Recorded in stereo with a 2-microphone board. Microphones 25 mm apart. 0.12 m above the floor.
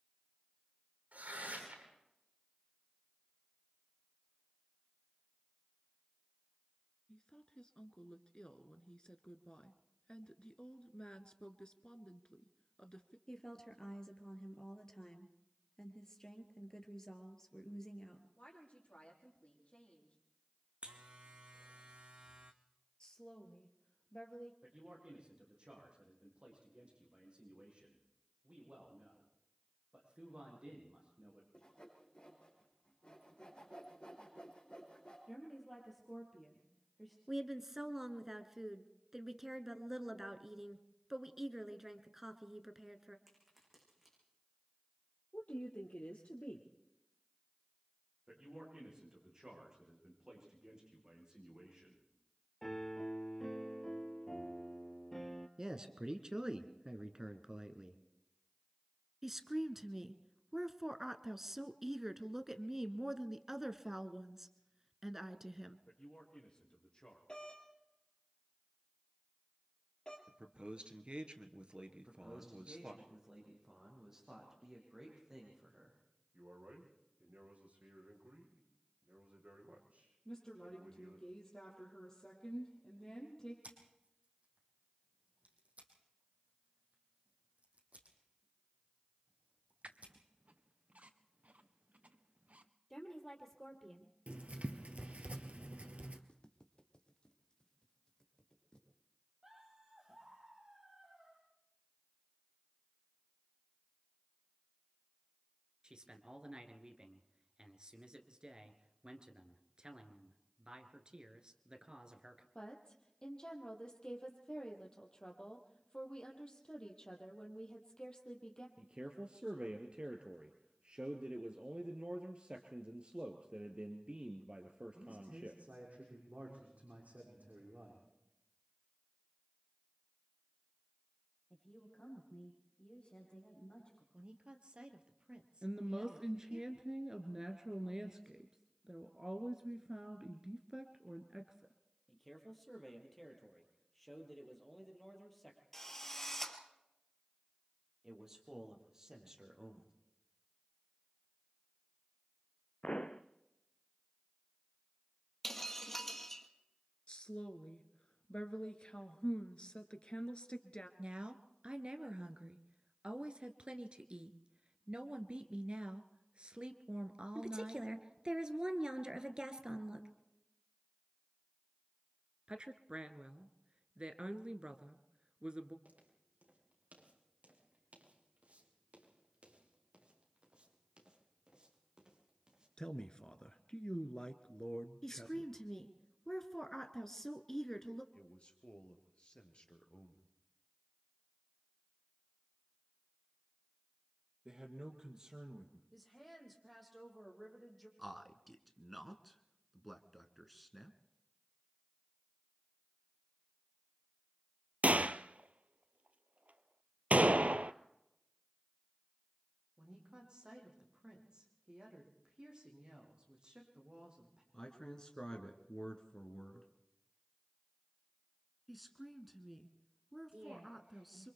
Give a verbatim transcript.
He thought his uncle looked ill when he said goodbye, and the old man spoke despondently of the fit. He felt her eyes upon him all the time, and his strength and good resolves were oozing out. Why don't you try a complete change? Slowly, Beverly... But you are innocent of the charge that has been placed against you by insinuation. We well know. But Thu Van Dinh must know it. Germany's like a scorpion. We had been so long without food that we cared but little about eating, but we eagerly drank the coffee he prepared for us. What do you think it is to be? That you are innocent of the charge that has been placed against you by insinuation. Yes, pretty chilly, I returned politely. He screamed to me, "Wherefore art thou so eager to look at me more than the other foul ones?" And I to him, "That you are innocent of the charge." The proposed engagement with Lady Fawn was thought with Lady Fawn was thought to be a great thing for her. You are right. It narrows the sphere of inquiry. It narrows it very much. Mister Luddington gazed after her a second, and then take. Germany's like a scorpion. She spent all the night in weeping, and as soon as it was day, went to them, telling them, by her tears, the cause of her... But, in general, this gave us very little trouble, for we understood each other when we had scarcely begun. A careful survey of the territory showed that it was only the northern sections and slopes that had been beamed by the first Han ship. These tastes I attribute largely to my sedentary life. If you will come with me, you shall take up much. When he caught sight of the prince. In the most enchanting of natural landscapes, there will always be found a defect or an excess. A careful survey of the territory showed that it was only the northern section. It was full of sinister omen. Slowly, Beverly Calhoun set the candlestick down. Now, I never hungry. Always had plenty to eat. No one beat me now. Sleep warm all night. In particular, night. There is one yonder of a Gascon look. Patrick Branwell, their only brother, was a book. Tell me, father, do you like Lord He Chapman? Screamed to me, "Wherefore art thou so eager to look?" It was full of sinister omen. They had no concern with me. His hands passed over a riveted jar. I did not, the Black Doctor snapped. When he caught sight of the prince, he uttered piercing yells which shook the walls of the... I transcribe it word for word. He screamed to me, "Wherefore yeah. art thou so..."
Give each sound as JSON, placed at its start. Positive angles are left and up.
{"t": 1.1, "sound": "tearing paper", "side_deg": -80, "distance_m": 9.0}
{"t": 7.1, "sound": "a woman speaking", "side_deg": 35, "distance_m": 1.5}
{"t": 13.3, "sound": "a woman speaking", "side_deg": 25, "distance_m": 2.5}
{"t": 18.4, "sound": "a woman speaking", "side_deg": 50, "distance_m": 7.0}
{"t": 20.8, "sound": "a buzzer", "side_deg": -45, "distance_m": 1.9}
{"t": 23.0, "sound": "a woman speaking", "side_deg": 35, "distance_m": 3.0}
{"t": 24.6, "sound": "a man speaking", "side_deg": -40, "distance_m": 7.0}
{"t": 31.5, "sound": "sawing", "side_deg": 40, "distance_m": 6.5}
{"t": 35.3, "sound": "a woman speaking", "side_deg": 5, "distance_m": 4.0}
{"t": 37.3, "sound": "a woman speaking", "side_deg": -15, "distance_m": 1.6}
{"t": 43.3, "sound": "a crack", "side_deg": 0, "distance_m": 9.5}
{"t": 45.3, "sound": "a woman speaking", "side_deg": 65, "distance_m": 2.5}
{"t": 48.3, "sound": "a man speaking", "side_deg": -25, "distance_m": 9.0}
{"t": 52.6, "sound": "a piano", "side_deg": 10, "distance_m": 1.1}
{"t": 55.6, "sound": "a man speaking", "side_deg": -30, "distance_m": 1.6}
{"t": 59.2, "sound": "a woman speaking", "side_deg": -15, "distance_m": 1.2}
{"t": 65.9, "sound": "a man speaking", "side_deg": 35, "distance_m": 6.5}
{"t": 67.3, "sound": "a doorbell", "side_deg": 35, "distance_m": 3.5}
{"t": 70.3, "sound": "a man speaking", "side_deg": -45, "distance_m": 1.9}
{"t": 71.9, "sound": "a man speaking", "side_deg": -15, "distance_m": 5.5}
{"t": 76.3, "sound": "a man speaking", "side_deg": -70, "distance_m": 6.5}
{"t": 80.2, "sound": "a woman speaking", "side_deg": 25, "distance_m": 4.5}
{"t": 83.6, "sound": "scissors", "side_deg": -60, "distance_m": 4.5}
{"t": 89.8, "sound": "a squeak", "side_deg": -70, "distance_m": 1.7}
{"t": 92.9, "sound": "a woman speaking", "side_deg": 15, "distance_m": 2.5}
{"t": 94.3, "sound": "writing", "side_deg": -60, "distance_m": 1.7}
{"t": 96.3, "sound": "footsteps", "side_deg": 40, "distance_m": 1.4}
{"t": 99.4, "sound": "laughter", "side_deg": -25, "distance_m": 5.0}
{"t": 105.8, "sound": "a man speaking", "side_deg": -30, "distance_m": 2.0}
{"t": 112.5, "sound": "a woman speaking", "side_deg": 35, "distance_m": 3.5}
{"t": 118.8, "sound": "a man speaking", "side_deg": -45, "distance_m": 1.9}
{"t": 124.9, "sound": "a man speaking", "side_deg": -80, "distance_m": 6.5}
{"t": 131.5, "sound": "a woman speaking", "side_deg": 45, "distance_m": 7.0}
{"t": 134.1, "sound": "a woman speaking", "side_deg": -40, "distance_m": 2.5}
{"t": 135.6, "sound": "a woman speaking", "side_deg": -20, "distance_m": 1.4}
{"t": 142.1, "sound": "a man speaking", "side_deg": 10, "distance_m": 3.5}
{"t": 145.7, "sound": "a drill", "side_deg": 15, "distance_m": 2.5}
{"t": 148.0, "sound": "a man speaking", "side_deg": -20, "distance_m": 4.0}
{"t": 152.8, "sound": "a pop", "side_deg": 50, "distance_m": 1.1}
{"t": 155.4, "sound": "breaking glass", "side_deg": 10, "distance_m": 2.0}
{"t": 157.1, "sound": "a woman speaking", "side_deg": 40, "distance_m": 1.9}
{"t": 161.0, "sound": "a woman speaking", "side_deg": -45, "distance_m": 1.6}
{"t": 167.3, "sound": "a woman speaking", "side_deg": -35, "distance_m": 1.9}
{"t": 172.5, "sound": "a woman speaking", "side_deg": -45, "distance_m": 1.4}
{"t": 175.8, "sound": "footsteps", "side_deg": -75, "distance_m": 6.0}
{"t": 182.8, "sound": "a man speaking", "side_deg": 35, "distance_m": 1.4}
{"t": 185.0, "sound": "a woman speaking", "side_deg": 15, "distance_m": 1.5}
{"t": 188.1, "sound": "a man speaking", "side_deg": 45, "distance_m": 3.0}
{"t": 194.4, "sound": "a man speaking", "side_deg": -30, "distance_m": 2.0}
{"t": 195.9, "sound": "a woman speaking", "side_deg": 0, "distance_m": 5.0}
{"t": 198.0, "sound": "a man speaking", "side_deg": 0, "distance_m": 1.3}
{"t": 204.8, "sound": "a gunshot", "side_deg": -70, "distance_m": 0.7}
{"t": 209.8, "sound": "a woman speaking", "side_deg": -30, "distance_m": 6.0}
{"t": 214.5, "sound": "a man speaking", "side_deg": 30, "distance_m": 1.9}
{"t": 218.7, "sound": "a woman speaking", "side_deg": 0, "distance_m": 1.3}
{"t": 220.3, "sound": "a woman speaking", "side_deg": -60, "distance_m": 7.5}